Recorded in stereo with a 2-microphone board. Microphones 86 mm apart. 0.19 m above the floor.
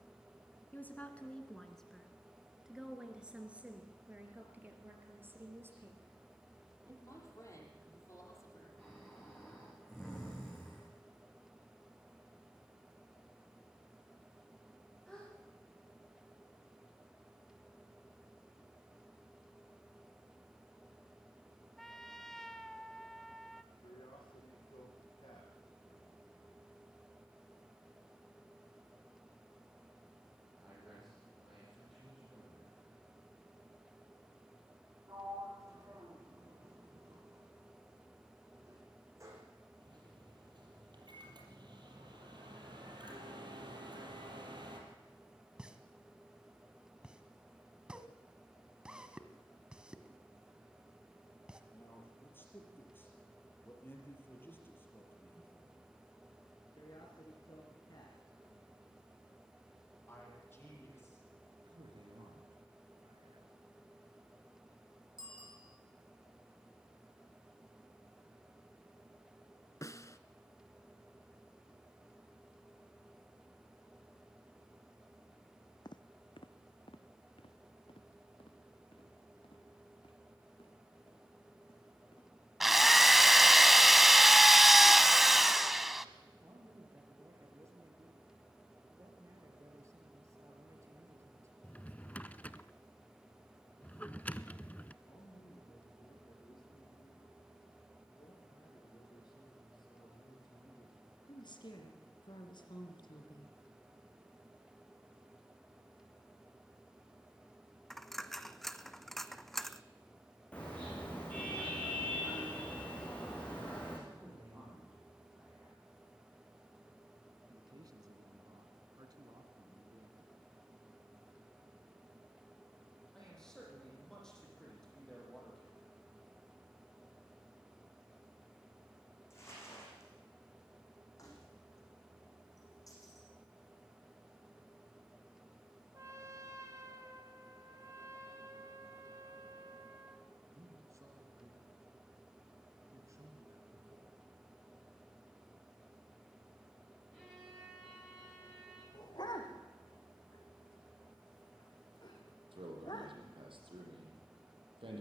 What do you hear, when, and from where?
0.7 s a woman speaking: 20° left (ahead or behind), 1.8 m; by 6.9 s 30° right (ahead or behind), 4.5 m
7.0 s a man speaking: 35° left (ahead or behind), 6.5 m
8.8 s snoring: 5° left (ahead or behind), 8 m
15.1 s a gasp: 5° left (ahead or behind), 9.5 m
21.8 s a trumpet: 5° left (ahead or behind), 1.0 m
23.7 s a man speaking: 65° left (ahead or behind), 7 m
30.6 s a man speaking: centre (ahead or behind), 8.5 m
35.1 s a sliding door: 35° right (ahead or behind), 5 m
39.8 s a microwave: 60° right (ahead or behind), 5 m
45.6 s a pop: 10° right (ahead or behind), 1.5 m
51.7 s a man speaking: 25° left (ahead or behind), 4.5 m
56.7 s a man speaking: 50° left (ahead or behind), 3 m
60.1 s a man speaking: 25° left (ahead or behind), 7 m
61.6 s a man speaking: 60° right (ahead or behind), 3.5 m
65.2 s a bicycle bell: 55° right (ahead or behind), 7 m
69.8 s a snare drum: 40° left (ahead or behind), 0.8 m
75.8 s footsteps: 60° left (ahead or behind), 0.6 m; by 82.3 s 75° left (ahead or behind), 4.5 m
82.6 s a drill: centre (ahead or behind), 0.8 m
86.4 s a man speaking: 35° right (ahead or behind), 4 m
91.6 s a drawer: 20° left (ahead or behind), 0.5 m
95.0 s a man speaking: 50° left (ahead or behind), 4.5 m
101.3 s a woman speaking: 60° left (ahead or behind), 2.5 m
107.9 s a dropped coin: 5° left (ahead or behind), 0.7 m
110.5 s a car horn: 15° left (ahead or behind), 6 m
114.1 s a man speaking: 15° right (ahead or behind), 8 m
117.5 s a man speaking: 50° right (ahead or behind), 2.5 m
123.1 s a man speaking: 5° left (ahead or behind), 8 m
129.3 s crumpling: 30° left (ahead or behind), 7.5 m
131.2 s keys jangling: 40° left (ahead or behind), 7 m
135.9 s a trumpet: 35° right (ahead or behind), 2 m
140.5 s a man speaking: 35° right (ahead or behind), 3 m
147.1 s a violin: centre (ahead or behind), 8 m
148.9 s a dog barking: 55° left (ahead or behind), 3 m
152.5 s a man speaking: 80° right, 6 m